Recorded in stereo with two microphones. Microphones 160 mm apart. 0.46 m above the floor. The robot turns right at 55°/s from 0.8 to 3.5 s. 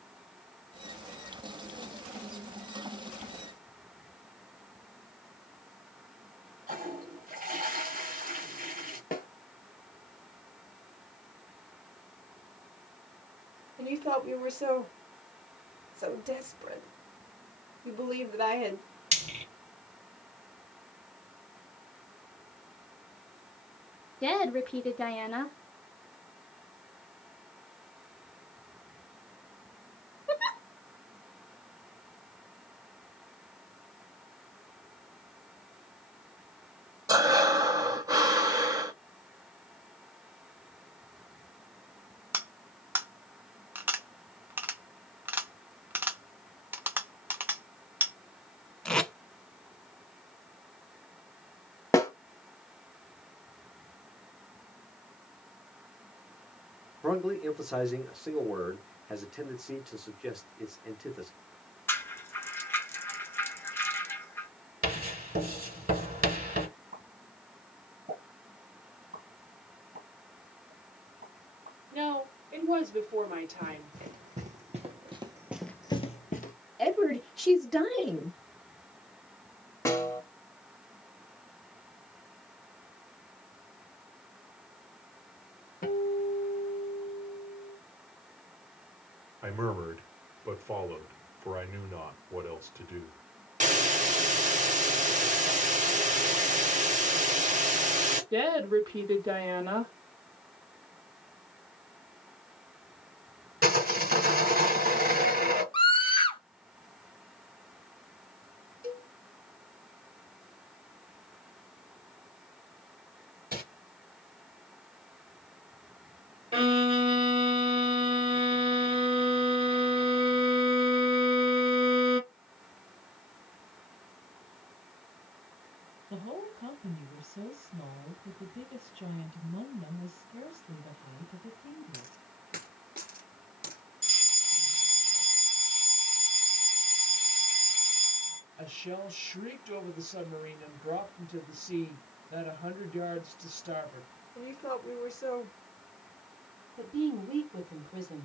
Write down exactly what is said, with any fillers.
And you thought we were so, so desperate. You believed that I had dead, repeated Diana. Strongly emphasizing a single word has a tendency to suggest its antithesis. No, it was before my time. Edward, she's dying. I murmured, but followed, for I knew not what else to do. Dead, repeated Diana. The whole company were so small that the biggest giant among them was scarcely the height of a finger. A shell shrieked over the submarine and dropped into the sea, not a hundred yards to starboard. And you thought we were so... But being weak with imprisonment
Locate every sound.
6.7 s a toilet flushing: 60° right (ahead or behind), 0.9 m
9.1 s a snare drum: 65° left (ahead or behind), 0.7 m
13.8 s a woman speaking: 45° right (ahead or behind), 1.8 m
19.1 s frying: 50° right (ahead or behind), 0.9 m
24.2 s a woman speaking: 5° left (ahead or behind), 0.7 m
30.3 s a giggle: 10° left (ahead or behind), 0.5 m
37.1 s breathing: 25° right (ahead or behind), 0.6 m
42.3 s cutlery clinking: 15° right (ahead or behind), 0.5 m
48.9 s tape being pulled: 5° left (ahead or behind), 0.7 m
51.9 s a snare drum: 20° left (ahead or behind), 0.7 m
57.0 s a man speaking: 5° right (ahead or behind), 0.9 m
61.9 s a rattle: 15° left (ahead or behind), 0.6 m
64.8 s writing: 65° right (ahead or behind), 1.7 m
66.9 s a pop: 65° right (ahead or behind), 1.9 m
71.9 s a woman speaking: 60° right (ahead or behind), 1.6 m
73.6 s running footsteps: 60° right (ahead or behind), 1.8 m; by 76.5 s 60° left (ahead or behind), 0.8 m
76.8 s a woman speaking: centre (ahead or behind), 0.9 m
79.8 s a snare drum: 20° left (ahead or behind), 1.0 m
85.8 s a guitar: 65° left (ahead or behind), 0.7 m
89.4 s a man speaking: 15° right (ahead or behind), 1.3 m
93.6 s a hiss: 55° right (ahead or behind), 0.9 m
98.3 s a woman speaking: 30° right (ahead or behind), 1.1 m
103.6 s sawing: 75° right (ahead or behind), 1.6 m
105.7 s a scream: 35° left (ahead or behind), 0.9 m
108.8 s a cowbell: 70° right (ahead or behind), 1.5 m
113.5 s crumpling: 85° right, 1.6 m
116.5 s a violin: 40° right (ahead or behind), 1.2 m
126.1 s a woman speaking: 45° right (ahead or behind), 2.5 m
131.9 s a dropped coin: 75° right (ahead or behind), 1.3 m
134.0 s a fire alarm: 35° right (ahead or behind), 1.9 m
138.6 s a woman speaking: 55° right (ahead or behind), 2 m
144.3 s a woman speaking: 20° left (ahead or behind), 1.4 m
146.8 s a woman speaking: 45° right (ahead or behind), 1.8 m